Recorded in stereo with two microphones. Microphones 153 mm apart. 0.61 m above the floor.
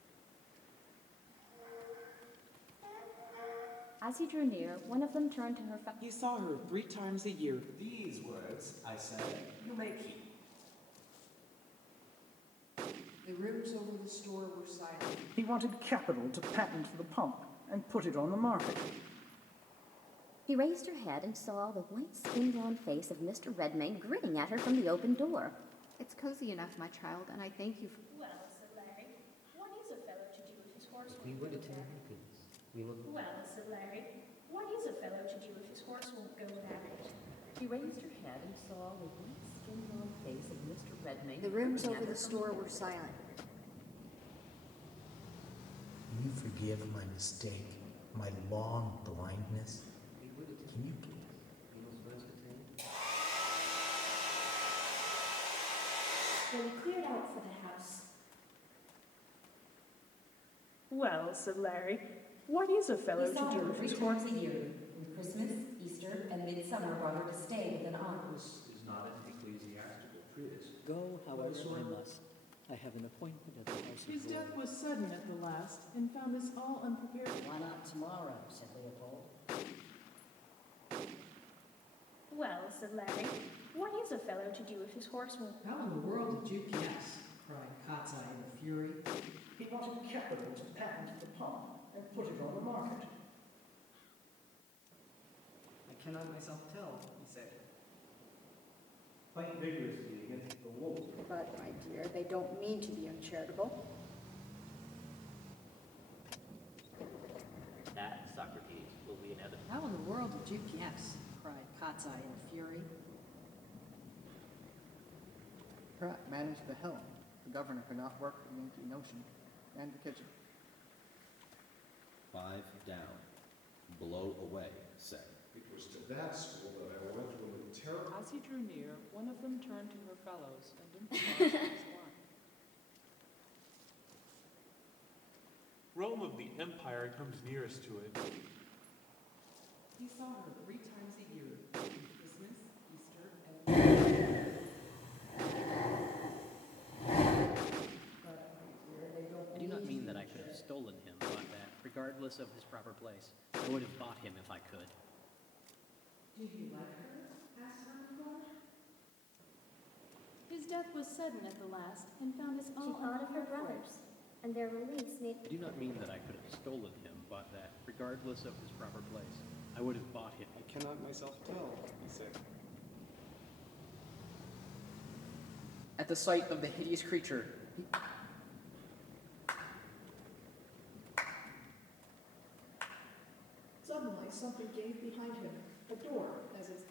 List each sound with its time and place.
1.3 s a squeak: 35° right (ahead or behind), 2.5 m
4.0 s a woman speaking: 15° right (ahead or behind), 1.0 m
6.0 s a woman speaking: 40° right (ahead or behind), 1.1 m
7.7 s a man speaking: 25° right (ahead or behind), 5 m
13.2 s a woman speaking: 65° right (ahead or behind), 3.5 m
15.4 s a man speaking: 15° right (ahead or behind), 0.7 m
20.5 s a woman speaking: 20° right (ahead or behind), 0.6 m
26.0 s a woman speaking: 20° left (ahead or behind), 0.8 m
28.1 s a woman speaking: 50° right (ahead or behind), 3.5 m
31.1 s a man speaking: 65° right (ahead or behind), 1.7 m
33.0 s a woman speaking: 60° right (ahead or behind), 3.5 m
37.6 s a woman speaking: 10° left (ahead or behind), 2.5 m
41.4 s a woman speaking: 20° right (ahead or behind), 0.9 m
46.1 s a man speaking: 25° left (ahead or behind), 2 m
50.0 s a man speaking: 75° right (ahead or behind), 5.5 m
52.8 s a hair dryer: 45° right (ahead or behind), 9.5 m
56.5 s a woman speaking: 45° right (ahead or behind), 7.5 m
60.9 s a woman speaking: 15° left (ahead or behind), 1.0 m
63.2 s a woman speaking: 50° right (ahead or behind), 3.5 m
68.3 s a man speaking: 80° right, 6.5 m
70.8 s a man speaking: 50° left (ahead or behind), 0.8 m
74.1 s a woman speaking: 60° left (ahead or behind), 1.6 m
77.4 s a man speaking: 35° left (ahead or behind), 3 m
82.3 s a woman speaking: 10° left (ahead or behind), 1.6 m
85.6 s a woman speaking: 85° right, 8.5 m
89.6 s a man speaking: 80° right, 9.5 m
95.9 s a man speaking: 10° right (ahead or behind), 6 m
99.3 s a man speaking: 20° right (ahead or behind), 9.5 m
101.3 s a woman speaking: 10° right (ahead or behind), 1.5 m
108.0 s a man speaking: 15° right (ahead or behind), 1.8 m
109.7 s a woman speaking: 30° right (ahead or behind), 1.3 m
116.0 s a man speaking: 30° right (ahead or behind), 0.7 m
122.3 s a man speaking: 40° left (ahead or behind), 1.0 m
125.5 s a man speaking: 80° right, 7.5 m
128.1 s a woman speaking: centre (ahead or behind), 1.4 m
131.1 s laughter: 30° left (ahead or behind), 1.0 m
135.9 s a man speaking: 5° right (ahead or behind), 1.7 m
140.0 s a woman speaking: 80° right, 4 m
143.7 s breathing: 45° left (ahead or behind), 2 m
148.2 s a woman speaking: centre (ahead or behind), 7 m
149.6 s a man speaking: centre (ahead or behind), 0.7 m
156.3 s a woman speaking: 40° right (ahead or behind), 7.5 m
160.5 s a woman speaking: 35° left (ahead or behind), 1.5 m
162.8 s a woman speaking: 10° left (ahead or behind), 2.5 m
165.4 s a man speaking: 5° left (ahead or behind), 0.7 m
170.6 s a man speaking: 40° right (ahead or behind), 1.0 m
176.0 s a man speaking: 20° right (ahead or behind), 0.9 m
177.9 s a clap: 15° left (ahead or behind), 1.9 m
183.8 s a woman speaking: 45° right (ahead or behind), 7 m